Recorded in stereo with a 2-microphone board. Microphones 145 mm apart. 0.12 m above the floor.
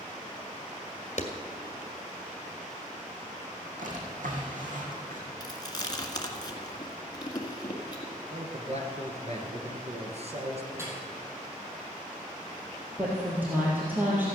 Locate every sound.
1.2 s a clap: 55° left (ahead or behind), 1.8 m
3.8 s a drawer: 70° right (ahead or behind), 3 m
5.4 s chewing: 30° left (ahead or behind), 1.6 m
8.3 s a man speaking: 50° right (ahead or behind), 2.5 m
10.7 s dripping: 20° right (ahead or behind), 4 m
13.0 s a woman speaking: 15° right (ahead or behind), 3 m